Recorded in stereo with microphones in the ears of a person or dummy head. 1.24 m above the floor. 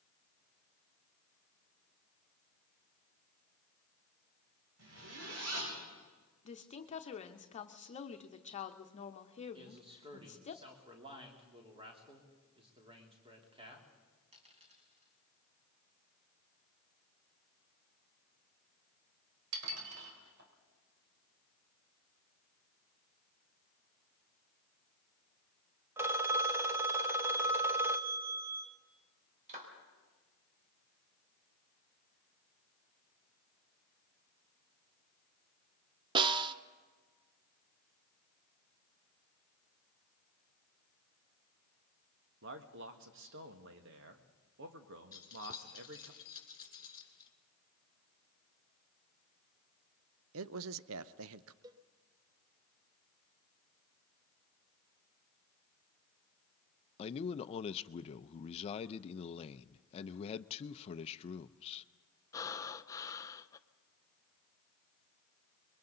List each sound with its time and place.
4.8 s a zipper: 85° right, 6 m
6.5 s a woman speaking: 35° left (ahead or behind), 1.0 m
9.5 s a man speaking: 30° right (ahead or behind), 3 m
14.3 s a dropped coin: 35° right (ahead or behind), 3 m
19.5 s dishes clattering: 80° right, 4 m
26.0 s a phone ringing: 15° right (ahead or behind), 0.6 m
29.5 s a clap: 40° right (ahead or behind), 4.5 m
36.1 s a snare drum: 25° right (ahead or behind), 0.7 m
42.4 s a man speaking: 70° right (ahead or behind), 1.7 m
45.1 s keys jangling: 25° left (ahead or behind), 2.5 m
50.3 s a man speaking: 75° right (ahead or behind), 0.7 m
51.6 s a cowbell: 20° right (ahead or behind), 0.6 m
57.0 s a man speaking: 35° left (ahead or behind), 0.6 m
62.3 s breathing: 20° left (ahead or behind), 0.6 m